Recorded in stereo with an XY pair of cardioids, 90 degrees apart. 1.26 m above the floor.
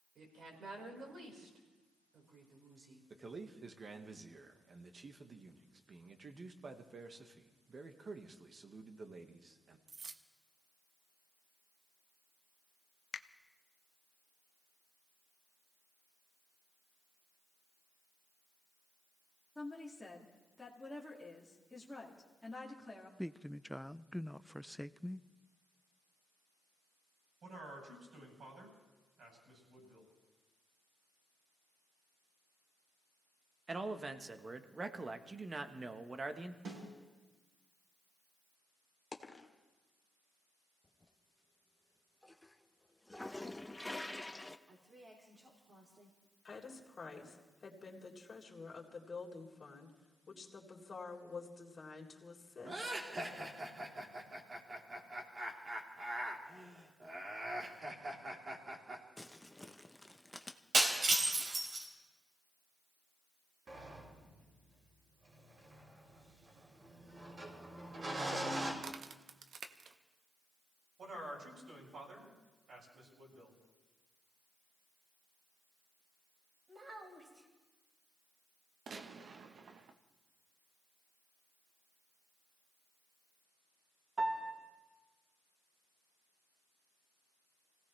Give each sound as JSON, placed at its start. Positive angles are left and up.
{"t": 0.1, "sound": "a woman speaking", "azimuth_deg": -60, "distance_m": 5.0}
{"t": 3.1, "sound": "a man speaking", "azimuth_deg": -45, "distance_m": 1.6}
{"t": 9.9, "sound": "keys jangling", "azimuth_deg": -45, "distance_m": 0.9}
{"t": 13.1, "sound": "a finger snap", "azimuth_deg": 50, "distance_m": 0.6}
{"t": 19.6, "sound": "a woman speaking", "azimuth_deg": 5, "distance_m": 2.5}
{"t": 23.2, "sound": "a man speaking", "azimuth_deg": 0, "distance_m": 0.5}
{"t": 27.4, "sound": "a man speaking", "azimuth_deg": -60, "distance_m": 9.5}
{"t": 33.7, "sound": "a man speaking", "azimuth_deg": -35, "distance_m": 1.2}
{"t": 36.6, "sound": "a snare drum", "azimuth_deg": -70, "distance_m": 8.5}
{"t": 39.1, "sound": "a dropped coin", "azimuth_deg": 25, "distance_m": 1.9}
{"t": 40.8, "sound": "a toilet flushing", "azimuth_deg": 10, "distance_m": 0.8}
{"t": 44.7, "sound": "a woman speaking", "azimuth_deg": -45, "distance_m": 3.5}
{"t": 46.5, "sound": "a woman speaking", "azimuth_deg": 35, "distance_m": 3.5}
{"t": 52.6, "sound": "laughter", "azimuth_deg": -40, "distance_m": 3.5}
{"t": 59.2, "sound": "crumpling", "azimuth_deg": 5, "distance_m": 1.0}
{"t": 60.7, "sound": "breaking glass", "azimuth_deg": -55, "distance_m": 4.0}
{"t": 63.7, "sound": "a sliding door", "azimuth_deg": -45, "distance_m": 4.0}
{"t": 68.8, "sound": "a crack", "azimuth_deg": -65, "distance_m": 0.9}
{"t": 71.0, "sound": "a man speaking", "azimuth_deg": -60, "distance_m": 7.0}
{"t": 76.7, "sound": "a child speaking", "azimuth_deg": -40, "distance_m": 4.5}
{"t": 78.9, "sound": "a gunshot", "azimuth_deg": -65, "distance_m": 1.1}
{"t": 84.2, "sound": "a piano", "azimuth_deg": -30, "distance_m": 3.5}